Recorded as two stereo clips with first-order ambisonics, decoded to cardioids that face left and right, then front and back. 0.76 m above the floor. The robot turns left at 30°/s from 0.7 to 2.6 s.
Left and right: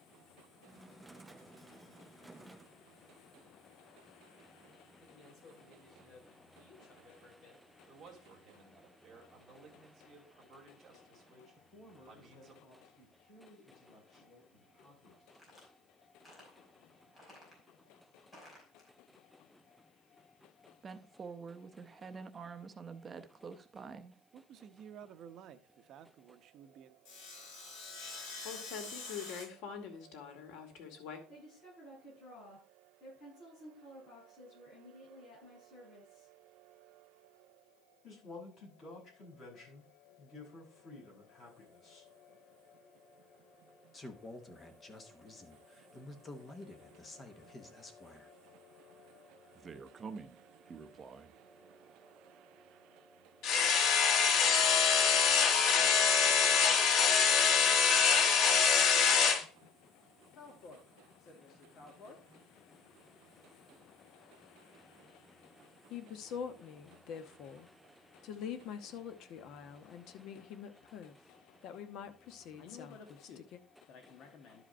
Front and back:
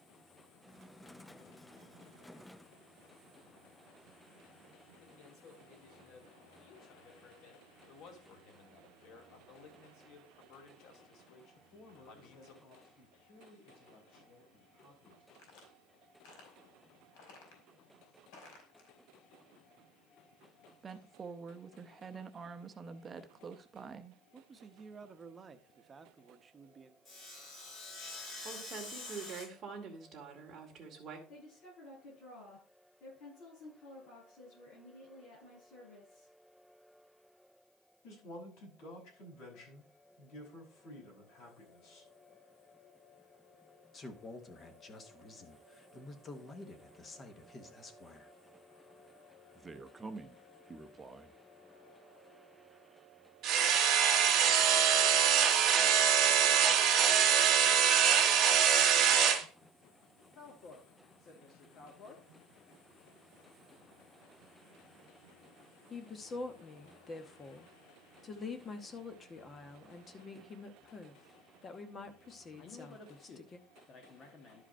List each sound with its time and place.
5.0 s a man speaking: 40° left, 3.5 m
7.9 s a man speaking: 25° right, 2.5 m
11.6 s a man speaking: 35° left, 3 m
15.3 s a crack: 15° left, 4 m
20.8 s a woman speaking: 135° right, 0.6 m
24.3 s a man speaking: 115° right, 0.7 m
27.1 s sawing: 60° left, 5 m
28.4 s a woman speaking: 115° left, 2.5 m
31.3 s a woman speaking: 30° left, 8 m
38.0 s a man speaking: 30° left, 5.5 m
43.9 s a man speaking: 40° left, 1.0 m
49.5 s a man speaking: 125° right, 0.5 m
53.4 s hammering: 125° left, 2 m
60.3 s a woman speaking: 40° left, 1.7 m
65.9 s a woman speaking: 65° left, 0.9 m
72.6 s a man speaking: 55° left, 1.1 m